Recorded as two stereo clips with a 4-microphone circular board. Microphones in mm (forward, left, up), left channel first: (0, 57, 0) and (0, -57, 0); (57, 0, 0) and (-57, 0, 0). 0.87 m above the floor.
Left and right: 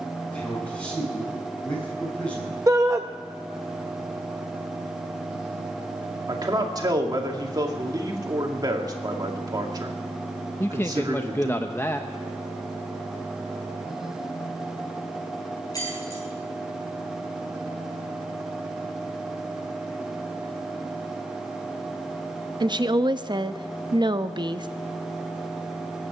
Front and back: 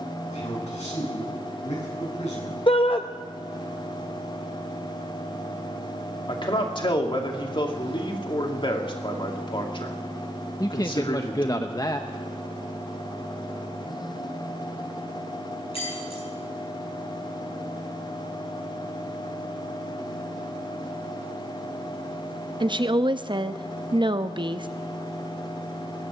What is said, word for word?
Come to see with the prisoner. I cannot tell whether he felt relieved or embarrassed by my departure. You can't get much good out of that. And she always said, "No, Beast."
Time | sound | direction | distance
0.3 | a man speaking | 10° left | 8.5 m
2.7 | a shout | 30° right | 0.6 m
6.3 | a man speaking | 35° right | 2 m
10.6 | a man speaking | 35° left | 0.7 m
15.7 | keys jangling | 35° left | 6 m
22.6 | a woman speaking | 135° right | 0.7 m